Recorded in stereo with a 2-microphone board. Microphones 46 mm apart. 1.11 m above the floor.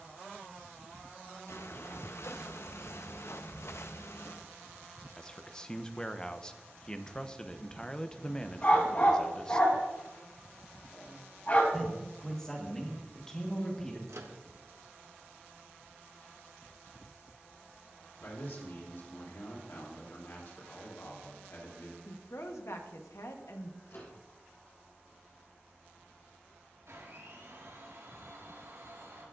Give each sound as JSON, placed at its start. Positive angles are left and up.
{"t": 1.5, "sound": "breathing", "side_deg": 65, "distance_m": 0.5}
{"t": 5.2, "sound": "a man speaking", "side_deg": 15, "distance_m": 0.6}
{"t": 8.6, "sound": "a dog barking", "side_deg": 45, "distance_m": 3.0}
{"t": 11.7, "sound": "a man speaking", "side_deg": 15, "distance_m": 1.4}
{"t": 14.1, "sound": "a microwave", "side_deg": -85, "distance_m": 0.9}
{"t": 18.2, "sound": "a man speaking", "side_deg": 60, "distance_m": 3.0}
{"t": 22.1, "sound": "a woman speaking", "side_deg": 85, "distance_m": 1.1}
{"t": 23.9, "sound": "a microwave", "side_deg": 65, "distance_m": 4.0}
{"t": 26.9, "sound": "a blender", "side_deg": -80, "distance_m": 4.5}